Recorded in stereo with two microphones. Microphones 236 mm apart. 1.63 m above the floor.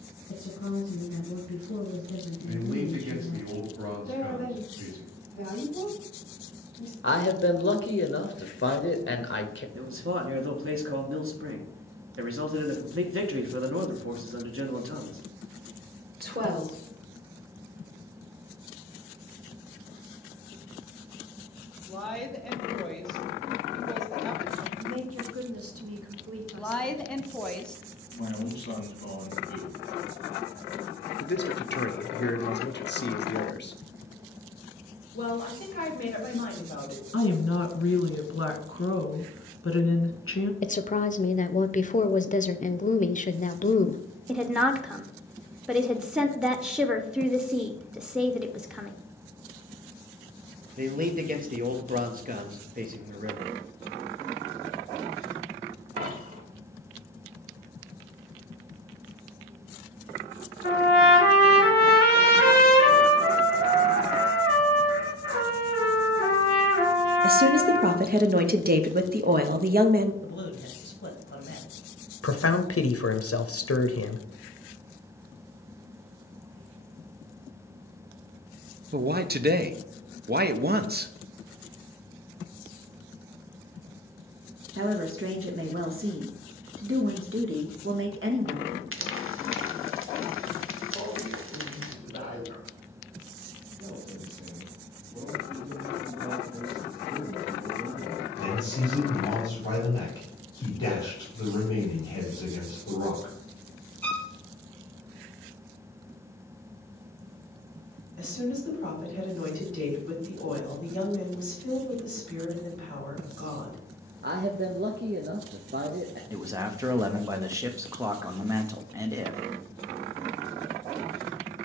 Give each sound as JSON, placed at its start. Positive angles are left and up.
{"t": 0.3, "sound": "a woman speaking", "side_deg": 60, "distance_m": 1.5}
{"t": 2.5, "sound": "a man speaking", "side_deg": -85, "distance_m": 3.0}
{"t": 4.1, "sound": "a woman speaking", "side_deg": 40, "distance_m": 3.0}
{"t": 7.0, "sound": "a man speaking", "side_deg": 55, "distance_m": 1.1}
{"t": 9.8, "sound": "a man speaking", "side_deg": -65, "distance_m": 1.2}
{"t": 16.2, "sound": "a woman speaking", "side_deg": -40, "distance_m": 1.7}
{"t": 21.9, "sound": "a woman speaking", "side_deg": 0, "distance_m": 1.5}
{"t": 24.8, "sound": "a woman speaking", "side_deg": -75, "distance_m": 1.3}
{"t": 26.6, "sound": "a woman speaking", "side_deg": 5, "distance_m": 0.8}
{"t": 28.1, "sound": "a man speaking", "side_deg": 45, "distance_m": 2.5}
{"t": 31.2, "sound": "a man speaking", "side_deg": 50, "distance_m": 0.8}
{"t": 35.1, "sound": "a woman speaking", "side_deg": 35, "distance_m": 2.5}
{"t": 37.1, "sound": "a woman speaking", "side_deg": 60, "distance_m": 1.3}
{"t": 40.6, "sound": "a woman speaking", "side_deg": 35, "distance_m": 0.6}
{"t": 44.3, "sound": "a woman speaking", "side_deg": -5, "distance_m": 0.6}
{"t": 50.8, "sound": "a man speaking", "side_deg": -40, "distance_m": 1.0}
{"t": 56.0, "sound": "a dropped coin", "side_deg": -35, "distance_m": 1.6}
{"t": 60.6, "sound": "a trumpet", "side_deg": 45, "distance_m": 3.0}
{"t": 67.2, "sound": "a woman speaking", "side_deg": -40, "distance_m": 0.8}
{"t": 70.2, "sound": "a man speaking", "side_deg": 50, "distance_m": 1.6}
{"t": 72.2, "sound": "a man speaking", "side_deg": 75, "distance_m": 0.7}
{"t": 78.9, "sound": "a man speaking", "side_deg": -45, "distance_m": 0.6}
{"t": 84.8, "sound": "a woman speaking", "side_deg": -65, "distance_m": 1.6}
{"t": 88.9, "sound": "frying", "side_deg": -65, "distance_m": 0.7}
{"t": 90.9, "sound": "a man speaking", "side_deg": 30, "distance_m": 4.0}
{"t": 93.8, "sound": "a man speaking", "side_deg": -15, "distance_m": 2.5}
{"t": 98.4, "sound": "a man speaking", "side_deg": 15, "distance_m": 4.5}
{"t": 104.0, "sound": "a violin", "side_deg": 5, "distance_m": 1.2}
{"t": 108.2, "sound": "a woman speaking", "side_deg": 35, "distance_m": 4.0}
{"t": 114.2, "sound": "a man speaking", "side_deg": -45, "distance_m": 0.6}
{"t": 116.3, "sound": "a man speaking", "side_deg": -15, "distance_m": 1.0}